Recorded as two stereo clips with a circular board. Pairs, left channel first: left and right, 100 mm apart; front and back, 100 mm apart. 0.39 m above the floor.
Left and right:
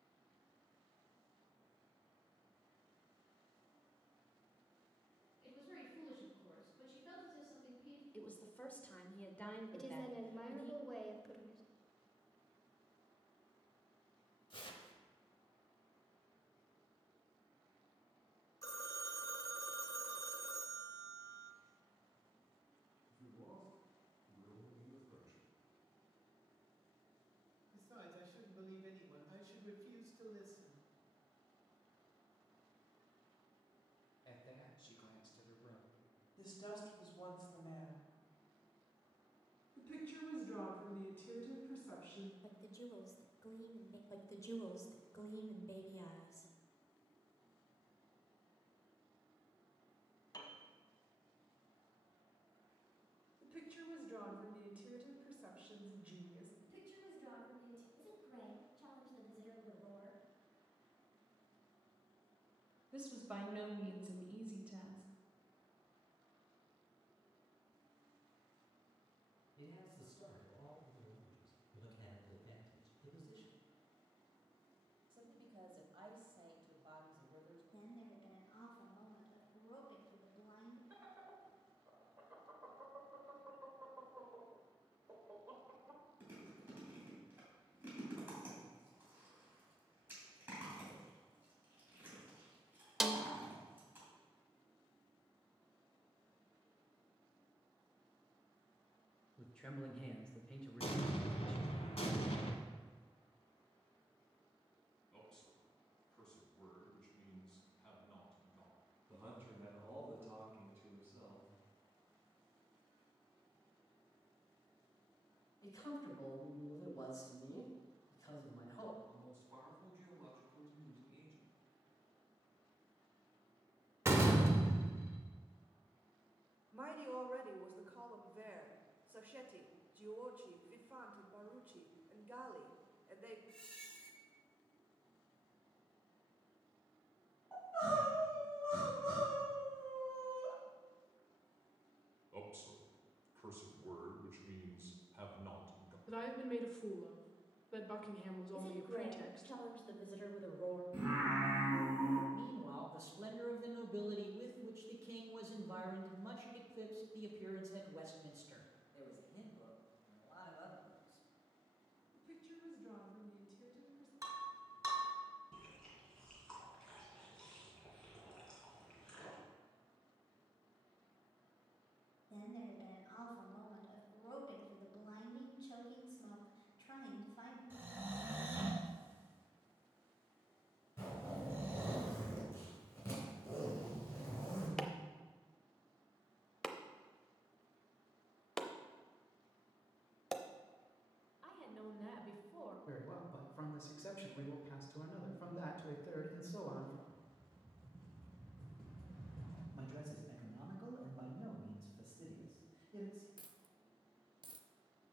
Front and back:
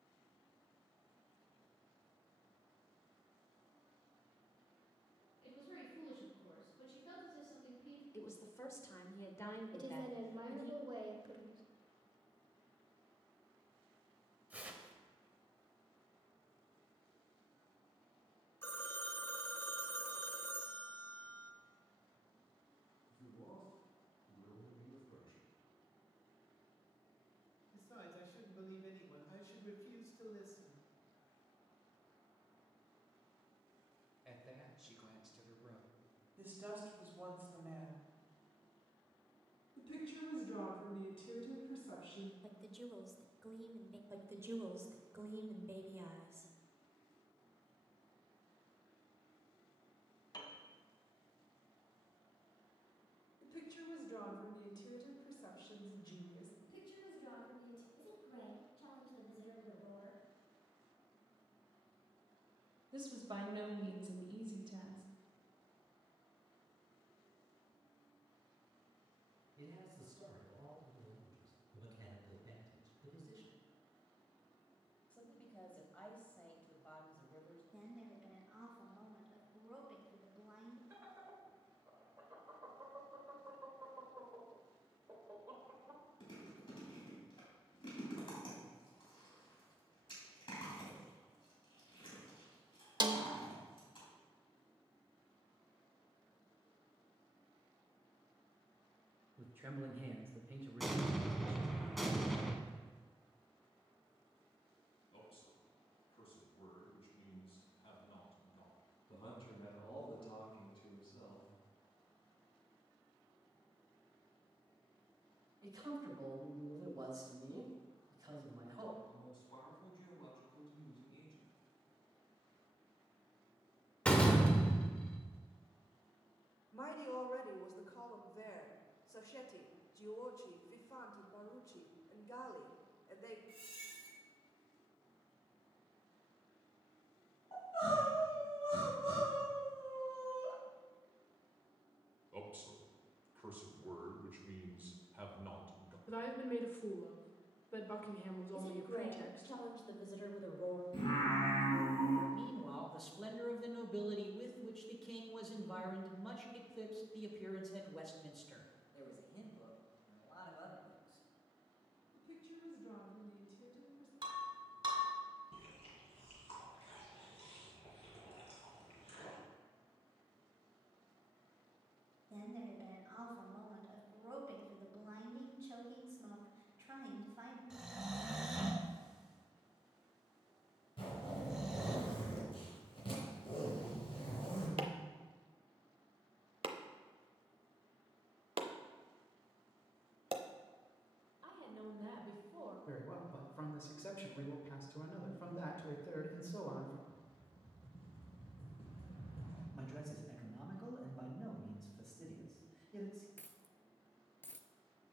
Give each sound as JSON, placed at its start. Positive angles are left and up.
{"t": 5.4, "sound": "a woman speaking", "azimuth_deg": 0, "distance_m": 3.0}
{"t": 8.1, "sound": "a woman speaking", "azimuth_deg": 30, "distance_m": 0.8}
{"t": 9.7, "sound": "a woman speaking", "azimuth_deg": 175, "distance_m": 1.1}
{"t": 14.5, "sound": "tearing paper", "azimuth_deg": 110, "distance_m": 0.7}
{"t": 18.6, "sound": "a phone ringing", "azimuth_deg": 55, "distance_m": 0.7}
{"t": 23.1, "sound": "a man speaking", "azimuth_deg": -30, "distance_m": 3.0}
{"t": 27.7, "sound": "a man speaking", "azimuth_deg": -45, "distance_m": 1.6}
{"t": 34.2, "sound": "a man speaking", "azimuth_deg": 95, "distance_m": 1.2}
{"t": 36.4, "sound": "a woman speaking", "azimuth_deg": 115, "distance_m": 1.9}
{"t": 39.8, "sound": "a woman speaking", "azimuth_deg": 15, "distance_m": 3.5}
{"t": 42.4, "sound": "a woman speaking", "azimuth_deg": 90, "distance_m": 0.9}
{"t": 44.1, "sound": "a woman speaking", "azimuth_deg": 130, "distance_m": 1.0}
{"t": 50.3, "sound": "a piano", "azimuth_deg": 45, "distance_m": 1.1}
{"t": 53.4, "sound": "a woman speaking", "azimuth_deg": -20, "distance_m": 1.7}
{"t": 56.6, "sound": "a woman speaking", "azimuth_deg": -25, "distance_m": 3.5}
{"t": 58.0, "sound": "a woman speaking", "azimuth_deg": -5, "distance_m": 3.5}
{"t": 62.9, "sound": "a woman speaking", "azimuth_deg": -165, "distance_m": 1.7}
{"t": 69.6, "sound": "a man speaking", "azimuth_deg": 130, "distance_m": 2.5}
{"t": 75.1, "sound": "a woman speaking", "azimuth_deg": -75, "distance_m": 1.7}
{"t": 77.7, "sound": "a woman speaking", "azimuth_deg": 105, "distance_m": 1.5}
{"t": 80.9, "sound": "laughter", "azimuth_deg": -135, "distance_m": 1.7}
{"t": 86.2, "sound": "chewing", "azimuth_deg": -25, "distance_m": 3.0}
{"t": 93.0, "sound": "a snare drum", "azimuth_deg": -175, "distance_m": 0.6}
{"t": 99.4, "sound": "a man speaking", "azimuth_deg": 155, "distance_m": 0.8}
{"t": 100.8, "sound": "an explosion", "azimuth_deg": 90, "distance_m": 0.9}
{"t": 105.1, "sound": "a man speaking", "azimuth_deg": 10, "distance_m": 3.0}
{"t": 109.1, "sound": "a man speaking", "azimuth_deg": -25, "distance_m": 3.0}
{"t": 115.6, "sound": "a man speaking", "azimuth_deg": 135, "distance_m": 2.5}
{"t": 119.1, "sound": "a man speaking", "azimuth_deg": -30, "distance_m": 3.0}
{"t": 124.0, "sound": "a door slam", "azimuth_deg": -65, "distance_m": 0.9}
{"t": 126.7, "sound": "a woman speaking", "azimuth_deg": -25, "distance_m": 1.0}
{"t": 133.5, "sound": "a squeak", "azimuth_deg": 170, "distance_m": 1.7}
{"t": 137.5, "sound": "crying", "azimuth_deg": 10, "distance_m": 4.0}
{"t": 142.3, "sound": "a man speaking", "azimuth_deg": -130, "distance_m": 1.3}
{"t": 146.1, "sound": "a woman speaking", "azimuth_deg": 20, "distance_m": 0.8}
{"t": 148.5, "sound": "a woman speaking", "azimuth_deg": 20, "distance_m": 1.2}
{"t": 150.9, "sound": "singing", "azimuth_deg": -20, "distance_m": 3.0}
{"t": 152.3, "sound": "a man speaking", "azimuth_deg": -85, "distance_m": 1.2}
{"t": 158.9, "sound": "a man speaking", "azimuth_deg": 40, "distance_m": 1.6}
{"t": 162.1, "sound": "a woman speaking", "azimuth_deg": -5, "distance_m": 3.0}
{"t": 164.2, "sound": "breaking glass", "azimuth_deg": -145, "distance_m": 2.0}
{"t": 165.5, "sound": "chewing", "azimuth_deg": 10, "distance_m": 2.5}
{"t": 172.3, "sound": "a woman speaking", "azimuth_deg": 120, "distance_m": 1.9}
{"t": 177.7, "sound": "snoring", "azimuth_deg": -105, "distance_m": 0.9}
{"t": 181.0, "sound": "a zipper", "azimuth_deg": 25, "distance_m": 3.0}
{"t": 184.8, "sound": "chopping", "azimuth_deg": 175, "distance_m": 0.5}
{"t": 191.4, "sound": "a woman speaking", "azimuth_deg": 180, "distance_m": 1.3}
{"t": 192.9, "sound": "a man speaking", "azimuth_deg": 50, "distance_m": 1.2}
{"t": 197.1, "sound": "a rattle", "azimuth_deg": 5, "distance_m": 3.0}
{"t": 199.7, "sound": "a man speaking", "azimuth_deg": -80, "distance_m": 1.6}
{"t": 203.4, "sound": "a dropped coin", "azimuth_deg": -65, "distance_m": 0.6}